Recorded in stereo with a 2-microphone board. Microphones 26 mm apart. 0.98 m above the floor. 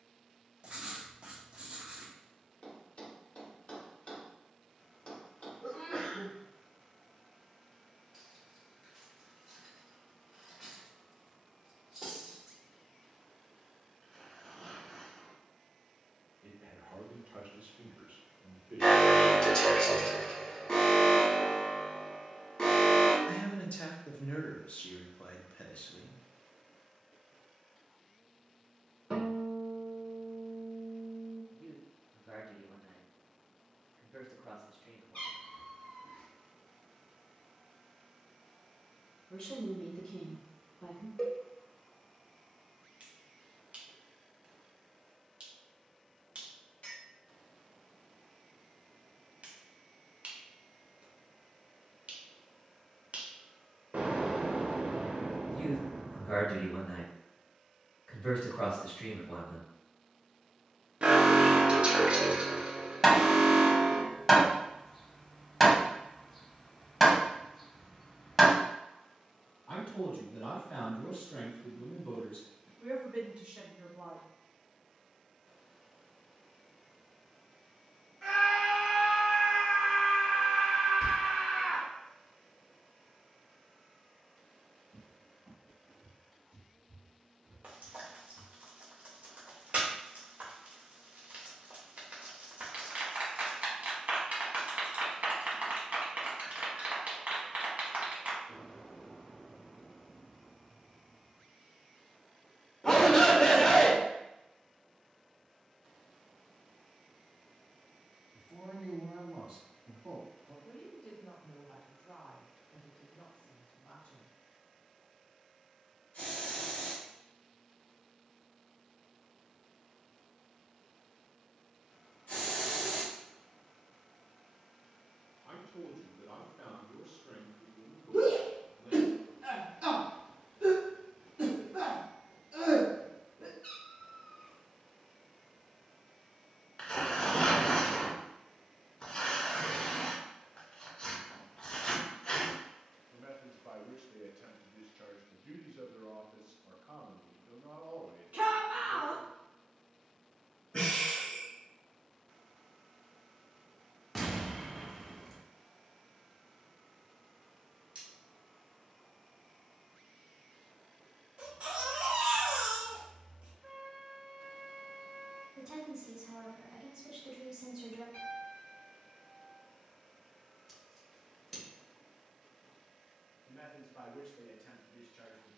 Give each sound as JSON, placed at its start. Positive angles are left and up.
{"t": 0.6, "sound": "writing", "side_deg": -45, "distance_m": 0.7}
{"t": 2.6, "sound": "a thud", "side_deg": 45, "distance_m": 0.8}
{"t": 5.6, "sound": "a sneeze", "side_deg": 25, "distance_m": 0.7}
{"t": 8.1, "sound": "cutlery clinking", "side_deg": -10, "distance_m": 1.4}
{"t": 14.0, "sound": "tearing paper", "side_deg": 10, "distance_m": 0.7}
{"t": 16.4, "sound": "a man speaking", "side_deg": -60, "distance_m": 0.7}
{"t": 18.8, "sound": "an alarm", "side_deg": 45, "distance_m": 1.1}
{"t": 23.3, "sound": "a man speaking", "side_deg": 55, "distance_m": 0.5}
{"t": 29.1, "sound": "a guitar", "side_deg": -20, "distance_m": 1.4}
{"t": 31.5, "sound": "a man speaking", "side_deg": -10, "distance_m": 0.8}
{"t": 35.1, "sound": "a cat meowing", "side_deg": 60, "distance_m": 1.9}
{"t": 39.3, "sound": "a woman speaking", "side_deg": 45, "distance_m": 0.8}
{"t": 41.2, "sound": "a cowbell", "side_deg": 20, "distance_m": 0.5}
{"t": 43.0, "sound": "a finger snap", "side_deg": -50, "distance_m": 0.6}
{"t": 46.8, "sound": "a clink", "side_deg": 65, "distance_m": 1.0}
{"t": 49.4, "sound": "a finger snap", "side_deg": -55, "distance_m": 0.6}
{"t": 53.9, "sound": "an explosion", "side_deg": -70, "distance_m": 0.6}
{"t": 55.5, "sound": "a man speaking", "side_deg": 70, "distance_m": 1.6}
{"t": 61.0, "sound": "an alarm", "side_deg": -50, "distance_m": 0.5}
{"t": 63.0, "sound": "hammering", "side_deg": 10, "distance_m": 0.7}
{"t": 69.7, "sound": "a man speaking", "side_deg": 70, "distance_m": 1.8}
{"t": 72.8, "sound": "a woman speaking", "side_deg": -50, "distance_m": 1.0}
{"t": 78.2, "sound": "a scream", "side_deg": 10, "distance_m": 1.2}
{"t": 81.0, "sound": "a door slam", "side_deg": -5, "distance_m": 1.3}
{"t": 84.9, "sound": "a cupboard door", "side_deg": -55, "distance_m": 1.1}
{"t": 87.6, "sound": "frying", "side_deg": -65, "distance_m": 0.8}
{"t": 92.7, "sound": "a clap", "side_deg": -70, "distance_m": 0.9}
{"t": 98.5, "sound": "an explosion", "side_deg": 50, "distance_m": 1.4}
{"t": 102.8, "sound": "a shout", "side_deg": 30, "distance_m": 0.5}
{"t": 108.3, "sound": "a man speaking", "side_deg": -35, "distance_m": 1.5}
{"t": 110.6, "sound": "a woman speaking", "side_deg": 65, "distance_m": 0.9}
{"t": 116.1, "sound": "a hiss", "side_deg": 70, "distance_m": 1.4}
{"t": 122.3, "sound": "a hiss", "side_deg": 80, "distance_m": 1.0}
{"t": 125.4, "sound": "a man speaking", "side_deg": 0, "distance_m": 0.6}
{"t": 128.1, "sound": "a shout", "side_deg": -55, "distance_m": 1.2}
{"t": 133.6, "sound": "a cat meowing", "side_deg": 50, "distance_m": 0.8}
{"t": 136.8, "sound": "tearing paper", "side_deg": 40, "distance_m": 0.5}
{"t": 143.1, "sound": "a man speaking", "side_deg": -25, "distance_m": 0.6}
{"t": 148.3, "sound": "a shout", "side_deg": -75, "distance_m": 0.9}
{"t": 150.7, "sound": "breathing", "side_deg": 35, "distance_m": 0.7}
{"t": 154.2, "sound": "an explosion", "side_deg": 0, "distance_m": 0.5}
{"t": 157.9, "sound": "cutlery clinking", "side_deg": -50, "distance_m": 1.1}
{"t": 161.4, "sound": "a baby crying", "side_deg": -50, "distance_m": 0.7}
{"t": 163.6, "sound": "a flute", "side_deg": -10, "distance_m": 0.6}
{"t": 165.6, "sound": "a woman speaking", "side_deg": -25, "distance_m": 1.6}
{"t": 168.1, "sound": "a piano", "side_deg": 60, "distance_m": 0.9}
{"t": 170.7, "sound": "scissors", "side_deg": 10, "distance_m": 0.9}
{"t": 173.5, "sound": "a man speaking", "side_deg": 25, "distance_m": 1.0}